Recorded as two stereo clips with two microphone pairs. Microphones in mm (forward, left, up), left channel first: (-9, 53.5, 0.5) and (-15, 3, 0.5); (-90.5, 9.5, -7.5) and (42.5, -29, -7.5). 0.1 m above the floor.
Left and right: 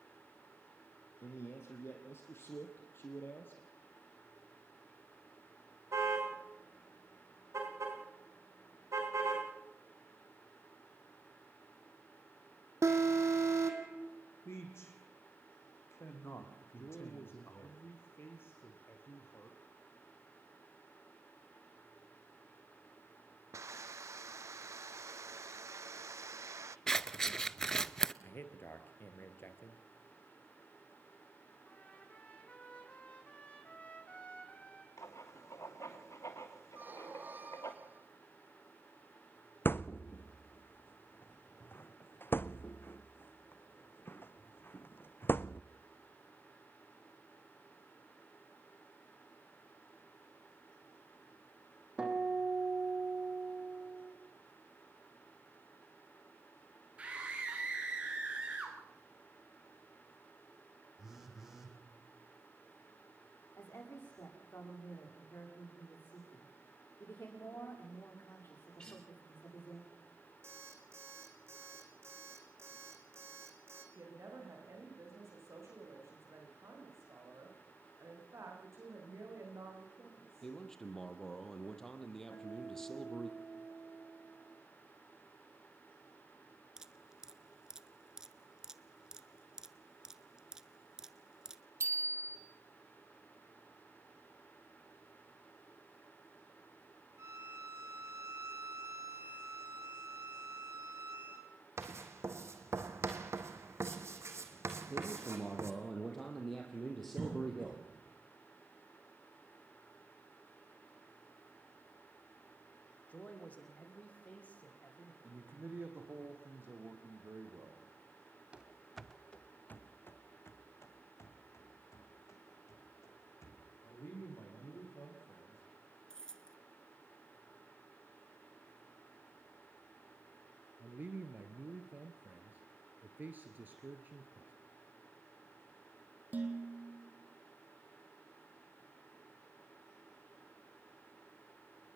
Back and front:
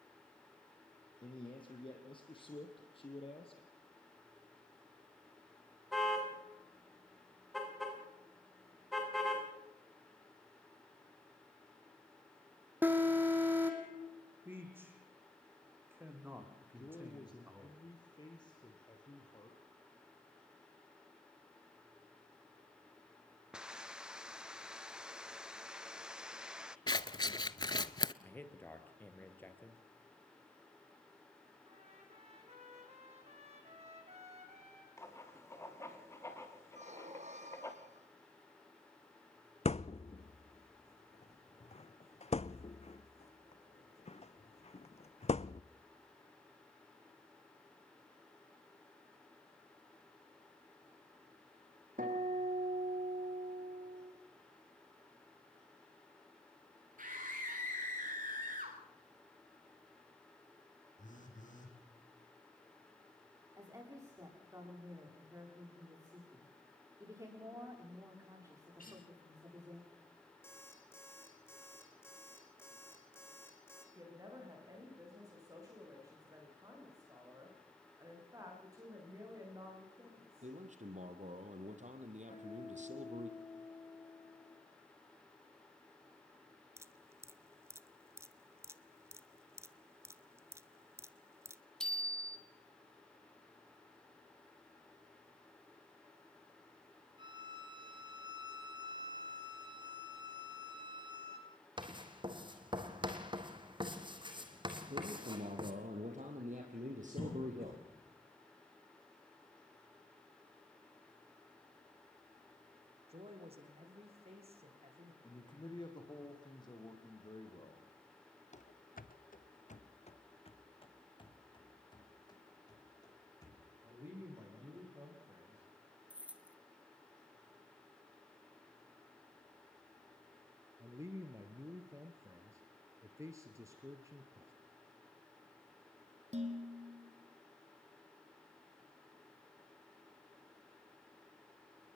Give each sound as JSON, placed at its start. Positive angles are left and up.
{"t": 1.2, "sound": "a man speaking", "azimuth_deg": 115, "distance_m": 4.0}
{"t": 5.9, "sound": "a car horn", "azimuth_deg": -105, "distance_m": 8.5}
{"t": 12.8, "sound": "an alarm", "azimuth_deg": -90, "distance_m": 2.5}
{"t": 14.4, "sound": "a man speaking", "azimuth_deg": 60, "distance_m": 4.5}
{"t": 16.8, "sound": "a man speaking", "azimuth_deg": 110, "distance_m": 2.5}
{"t": 23.5, "sound": "a hiss", "azimuth_deg": -100, "distance_m": 0.7}
{"t": 26.9, "sound": "scissors", "azimuth_deg": 150, "distance_m": 0.7}
{"t": 28.2, "sound": "a man speaking", "azimuth_deg": 95, "distance_m": 2.5}
{"t": 31.6, "sound": "a trumpet", "azimuth_deg": 20, "distance_m": 4.5}
{"t": 35.0, "sound": "writing", "azimuth_deg": 95, "distance_m": 4.0}
{"t": 36.8, "sound": "a squeak", "azimuth_deg": -45, "distance_m": 1.1}
{"t": 39.6, "sound": "a thud", "azimuth_deg": 125, "distance_m": 0.6}
{"t": 52.0, "sound": "a guitar", "azimuth_deg": -25, "distance_m": 4.5}
{"t": 57.0, "sound": "a scream", "azimuth_deg": -35, "distance_m": 8.5}
{"t": 61.0, "sound": "a phone buzzing", "azimuth_deg": -175, "distance_m": 6.0}
{"t": 63.6, "sound": "a woman speaking", "azimuth_deg": 55, "distance_m": 9.0}
{"t": 68.8, "sound": "a guitar", "azimuth_deg": 155, "distance_m": 8.5}
{"t": 70.4, "sound": "an alarm clock", "azimuth_deg": -125, "distance_m": 4.5}
{"t": 74.0, "sound": "a woman speaking", "azimuth_deg": -80, "distance_m": 10.0}
{"t": 80.4, "sound": "a man speaking", "azimuth_deg": 5, "distance_m": 3.0}
{"t": 82.3, "sound": "a guitar", "azimuth_deg": 135, "distance_m": 8.5}
{"t": 86.8, "sound": "dripping", "azimuth_deg": -40, "distance_m": 0.8}
{"t": 91.8, "sound": "a bicycle bell", "azimuth_deg": -110, "distance_m": 3.0}
{"t": 97.2, "sound": "a violin", "azimuth_deg": -75, "distance_m": 4.5}
{"t": 101.8, "sound": "writing", "azimuth_deg": -70, "distance_m": 2.0}
{"t": 104.9, "sound": "a man speaking", "azimuth_deg": 0, "distance_m": 3.5}
{"t": 107.2, "sound": "a cough", "azimuth_deg": -150, "distance_m": 8.5}
{"t": 113.1, "sound": "a man speaking", "azimuth_deg": 25, "distance_m": 4.5}
{"t": 115.2, "sound": "a man speaking", "azimuth_deg": -140, "distance_m": 5.0}
{"t": 118.5, "sound": "running footsteps", "azimuth_deg": -165, "distance_m": 1.4}
{"t": 123.8, "sound": "a man speaking", "azimuth_deg": 50, "distance_m": 7.0}
{"t": 126.1, "sound": "keys jangling", "azimuth_deg": 50, "distance_m": 0.8}
{"t": 130.8, "sound": "a man speaking", "azimuth_deg": -75, "distance_m": 1.8}
{"t": 136.3, "sound": "dishes clattering", "azimuth_deg": -45, "distance_m": 2.5}